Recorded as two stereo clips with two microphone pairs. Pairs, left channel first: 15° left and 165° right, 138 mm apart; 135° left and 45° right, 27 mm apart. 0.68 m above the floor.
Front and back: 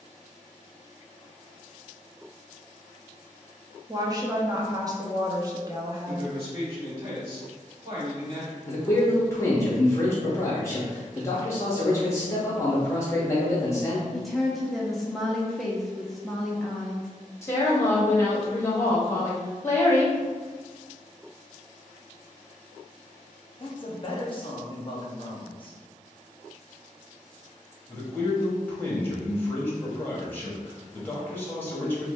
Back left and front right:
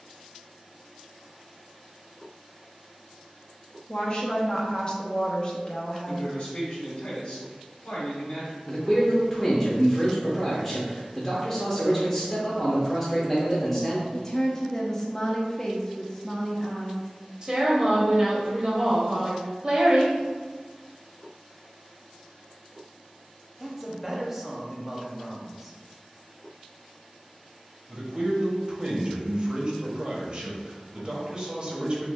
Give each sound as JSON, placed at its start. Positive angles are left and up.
{"t": 3.9, "sound": "a woman speaking", "azimuth_deg": 155, "distance_m": 0.7}
{"t": 6.1, "sound": "a man speaking", "azimuth_deg": 135, "distance_m": 1.5}
{"t": 8.7, "sound": "a man speaking", "azimuth_deg": 70, "distance_m": 0.7}
{"t": 14.1, "sound": "a woman speaking", "azimuth_deg": 110, "distance_m": 0.5}
{"t": 17.4, "sound": "a woman speaking", "azimuth_deg": -25, "distance_m": 0.9}
{"t": 23.6, "sound": "a man speaking", "azimuth_deg": 35, "distance_m": 0.8}
{"t": 27.9, "sound": "a man speaking", "azimuth_deg": -45, "distance_m": 0.9}